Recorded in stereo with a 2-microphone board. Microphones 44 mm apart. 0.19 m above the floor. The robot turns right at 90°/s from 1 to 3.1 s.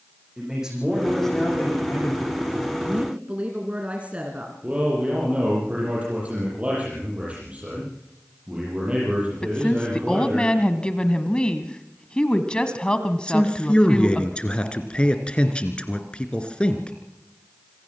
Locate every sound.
0.4 s a man speaking: 10° right, 9.5 m; by 2.7 s 140° left, 9.5 m
2.8 s a woman speaking: 45° right (ahead or behind), 2.5 m; by 4.5 s 25° right (ahead or behind), 2.5 m
4.6 s a man speaking: 30° right (ahead or behind), 7 m
9.4 s a woman speaking: 20° left (ahead or behind), 1.6 m
13.3 s a man speaking: 25° left (ahead or behind), 2.5 m